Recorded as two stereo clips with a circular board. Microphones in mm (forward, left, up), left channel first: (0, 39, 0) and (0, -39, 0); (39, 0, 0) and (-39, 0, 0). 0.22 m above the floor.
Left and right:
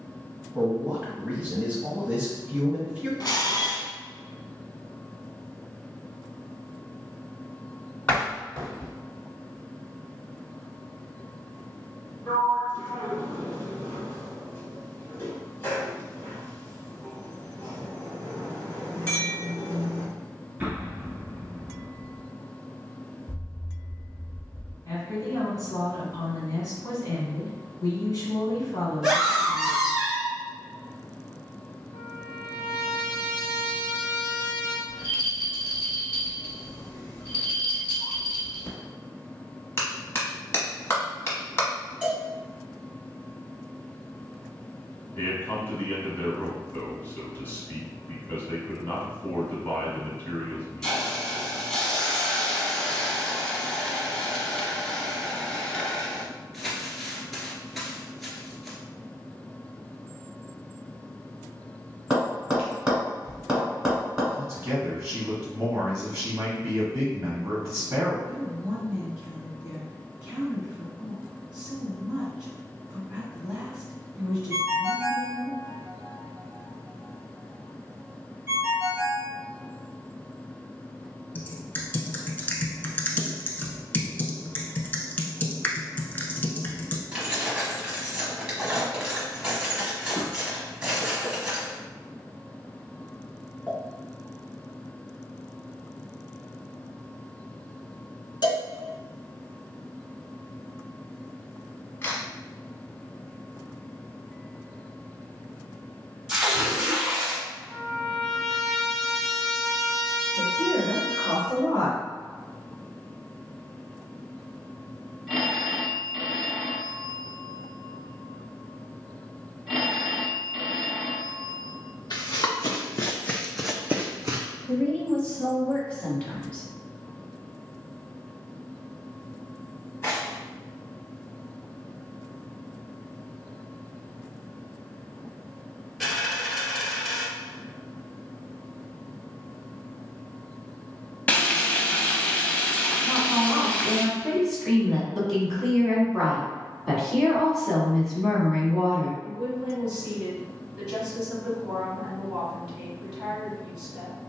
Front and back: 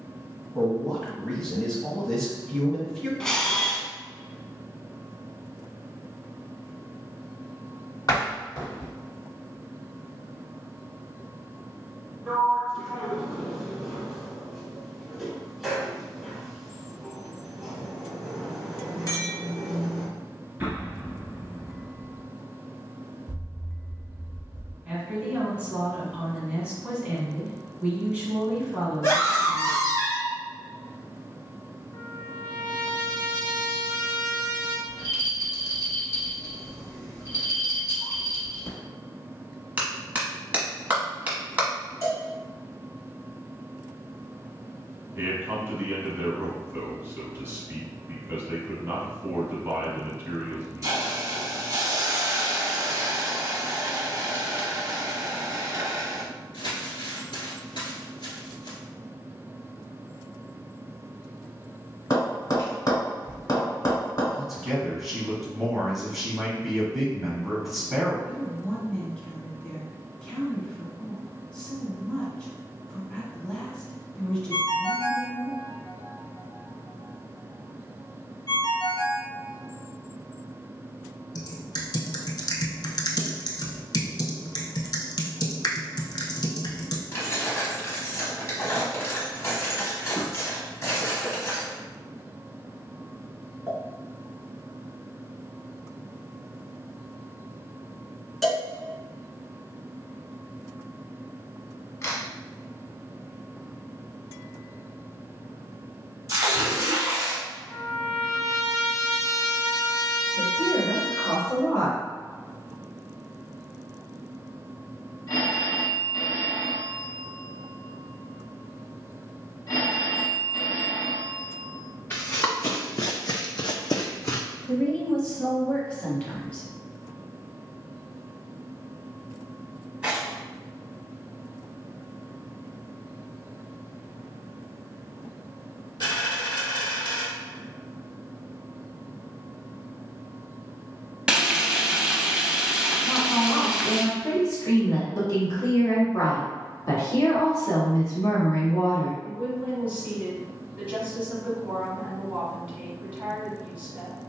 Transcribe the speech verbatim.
For what reason is all this human fury? After the onslaught upon the nest was ended, we usually followed the They had come to the end of their rope, though, so to speak, because they could not afford to buy the materials needed. Altogether, she looked more as if she might be a big member of the Sparrow. There one man counted there, counted for oh, so much. For at last, there was just one thing more. Cost a lot. The reading was slow work sometimes. Not far off lay a pretty streamlet, looking clear and bright, but here also amidst murmuring water. Gwynplaine was seated, the justice of the quorum and the wapentake retired a few steps.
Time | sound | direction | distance
0.6 | a man speaking | 70° right | 1.3 m
3.2 | a camera shutter | 80° left | 0.5 m
8.1 | a door slam | 25° left | 1.7 m
12.3 | a sliding door | 100° left | 1.1 m
19.1 | a clink | 30° left | 1.7 m
20.6 | an explosion | 140° right | 1.6 m
23.3 | an explosion | 165° left | 0.5 m
24.9 | a woman speaking | 110° left | 1.5 m
29.0 | a scream | 15° right | 1.2 m
31.9 | a trumpet | 65° left | 1.0 m
34.9 | a rattle | 30° left | 1.3 m
39.8 | a clap | 120° left | 0.9 m
42.0 | a cowbell | 20° right | 1.1 m
45.1 | a man speaking | 130° left | 1.2 m
50.8 | a hiss | 165° left | 0.9 m
56.5 | crumpling | straight ahead | 1.1 m
62.1 | tapping | 15° right | 1.7 m
64.3 | a man speaking | 90° right | 1.2 m
68.2 | a woman speaking | 40° right | 1.1 m
74.5 | a ringtone | 30° right | 1.5 m
81.3 | typing on a keyboard | 25° left | 0.6 m
87.1 | keys jangling | 20° right | 1.1 m
93.7 | a pop | 140° left | 1.4 m
98.4 | a cowbell | 90° left | 0.7 m
102.0 | a camera shutter | 40° left | 0.8 m
106.3 | tearing paper | 170° right | 0.9 m
107.7 | a trumpet | 5° right | 1.7 m
110.3 | a woman speaking | 35° left | 1.7 m
115.3 | a phone ringing | straight ahead | 1.0 m
122.1 | running footsteps | 60° left | 1.0 m
124.7 | a woman speaking | 45° left | 1.0 m
130.0 | tearing paper | 120° left | 1.2 m
136.0 | a dropped coin | straight ahead | 1.4 m
141.3 | frying | 120° left | 0.5 m
143.1 | a woman speaking | straight ahead | 1.5 m
149.2 | a woman speaking | 155° right | 1.1 m